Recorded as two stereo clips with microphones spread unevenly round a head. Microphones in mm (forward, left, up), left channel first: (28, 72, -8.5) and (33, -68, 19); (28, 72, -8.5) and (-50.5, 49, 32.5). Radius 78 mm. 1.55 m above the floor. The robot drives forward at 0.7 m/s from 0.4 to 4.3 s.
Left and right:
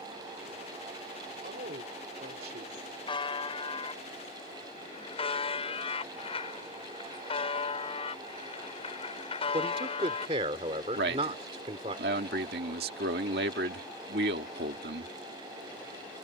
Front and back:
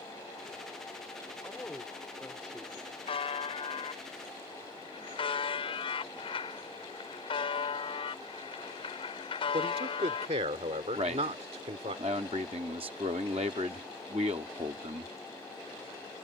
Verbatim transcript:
But he took good care, however, right. not to confine. My own breathing, this growing labored wheel pulled them.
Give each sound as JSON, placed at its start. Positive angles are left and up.
{"t": 1.4, "sound": "a woman speaking", "azimuth_deg": -70}
{"t": 3.1, "sound": "a buzzer", "azimuth_deg": 35}
{"t": 9.5, "sound": "a man speaking", "azimuth_deg": -145}
{"t": 10.9, "sound": "a man speaking", "azimuth_deg": -115}